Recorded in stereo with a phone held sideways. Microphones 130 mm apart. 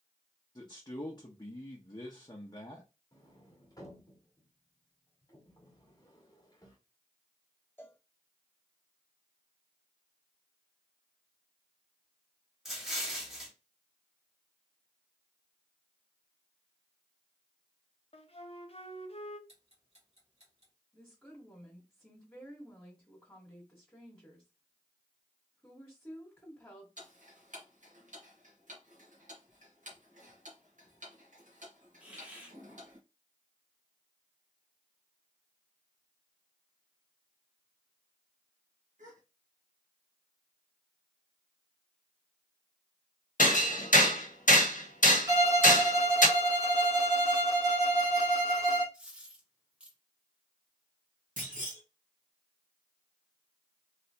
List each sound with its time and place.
0.6 s a man speaking: 30° left (ahead or behind), 0.6 m
3.1 s a sliding door: 25° left (ahead or behind), 1.3 m
7.8 s a cowbell: 15° left (ahead or behind), 0.9 m
12.7 s an explosion: centre (ahead or behind), 1.7 m
18.1 s a flute: 50° left (ahead or behind), 0.6 m
19.5 s ticking: 55° right (ahead or behind), 2 m
20.9 s a woman speaking: 15° left (ahead or behind), 1.4 m
27.0 s ticking: 70° right (ahead or behind), 1.3 m
32.0 s a hiss: 10° right (ahead or behind), 1.3 m
39.0 s a gasp: 75° right (ahead or behind), 1.2 m
43.4 s hammering: 80° left, 0.9 m
45.3 s a violin: 25° right (ahead or behind), 1.2 m
48.9 s a dropped coin: 5° right (ahead or behind), 1.8 m
51.4 s a clunk: 85° right, 1.7 m